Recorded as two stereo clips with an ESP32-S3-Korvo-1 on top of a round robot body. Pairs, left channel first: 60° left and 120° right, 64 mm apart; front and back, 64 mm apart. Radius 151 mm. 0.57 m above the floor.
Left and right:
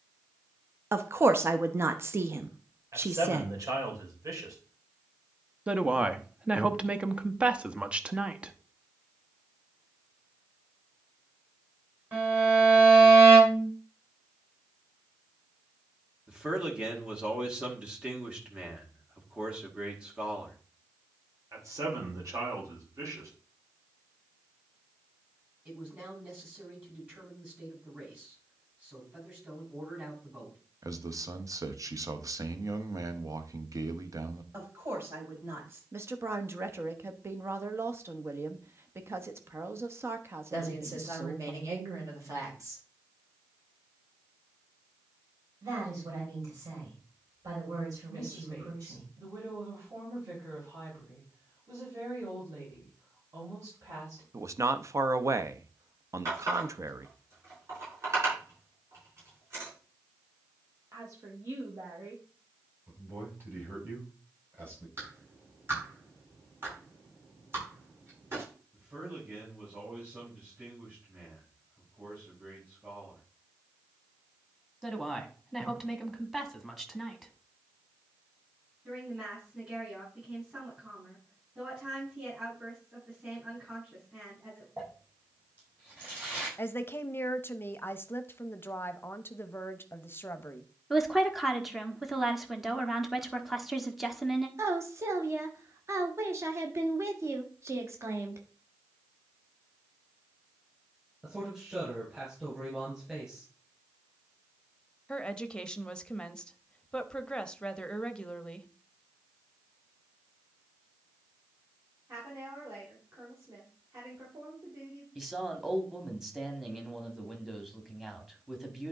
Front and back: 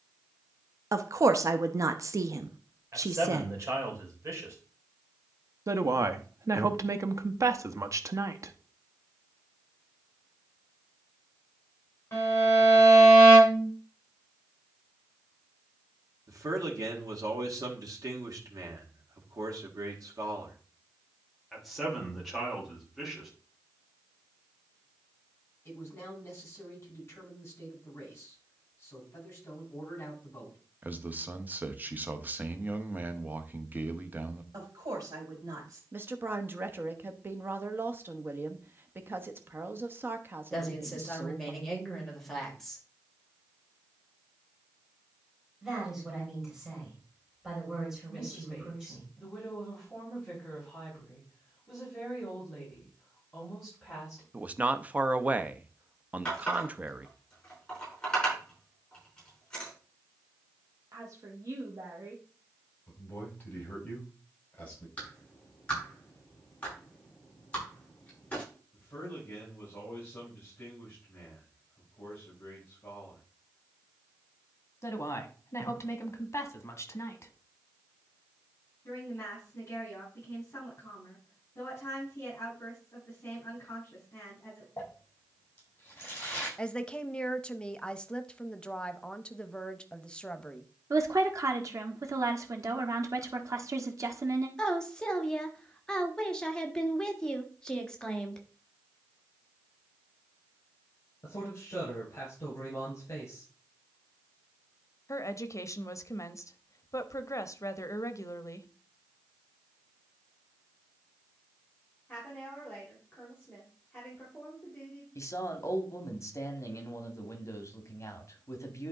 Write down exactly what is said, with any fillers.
"Of course I would not see him," At she seven, said. the child is vicious. So do I, and I hope to make him confess as much tonight. Ferligan was always some distinguished man, of course a great scholar. At seven, the child is vicious. It was now necessary to determine the state of the race, so Featherstone ordered out the vote. As the sun set, she saw the same young man walking gaily down the... Of course I would not. Mister Brown's rhetoric had been rather lost on William, because its pearls of sarcasm... Does he insist on remaining ignorant of the facts? That is what I mean to say, by the words for which you reproach me. The widow of a former vicar of Highbury, was a very old lady, almost past... It was not far away. On the contrary. As for you, Larry... Boy, did he hurt you? Ask me. Ferligan was always some distinguished man, of course a great scholar. So do I, and I hope to make him confess as much tonight. During the Mass, Snegiryov became somewhat calmer, though at times he had outbursts of the same unconscious and, as it... As they came nearer to me, I slipped from the drive onto the verge of the shrubbery. It was quite a cottage room, with a lattice window, around which were clusters of jessamine and... Oh, Sylvia, I wish I had been with you, she exclaimed. A sort of shudder passed over Yvonne's face. Her education was commenced, but progressed rather irregularly. Half an hour later, Colonel Smith, having performed the duties... He saw an old woman standing in one of the windows looking out, with a beautiful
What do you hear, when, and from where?
0.9 s a woman speaking: 165° right, 1.0 m
2.9 s a man speaking: 145° right, 3.5 m
5.7 s a woman speaking: 170° left, 1.0 m
12.1 s a violin: 60° right, 4 m
16.3 s a man speaking: 170° left, 2.0 m
21.5 s a man speaking: 90° right, 3.5 m
25.6 s a man speaking: 55° right, 7 m
30.8 s a man speaking: 125° right, 1.3 m
34.5 s a woman speaking: 170° right, 3.5 m
35.9 s a woman speaking: 145° right, 1.3 m
40.5 s a woman speaking: 85° right, 3.5 m
45.6 s a woman speaking: 95° right, 4 m
48.1 s a woman speaking: 75° right, 4 m
54.3 s a man speaking: 120° right, 0.9 m
56.2 s a running tap: 75° right, 6 m
60.9 s a woman speaking: 155° right, 1.9 m
62.9 s a man speaking: 65° right, 4 m
65.0 s a clap: 70° right, 6 m
68.7 s a man speaking: 60° right, 5.5 m
74.8 s a woman speaking: 35° right, 1.9 m
78.8 s a woman speaking: 50° right, 7 m
84.8 s crumpling: 55° right, 4.5 m
86.6 s a woman speaking: 65° left, 0.9 m
90.9 s a woman speaking: 155° left, 1.4 m
94.6 s a woman speaking: 75° right, 1.7 m
101.2 s a man speaking: 40° right, 4.5 m
105.1 s a woman speaking: 15° right, 1.0 m
112.1 s a woman speaking: 70° right, 3 m
115.2 s a man speaking: 35° right, 1.8 m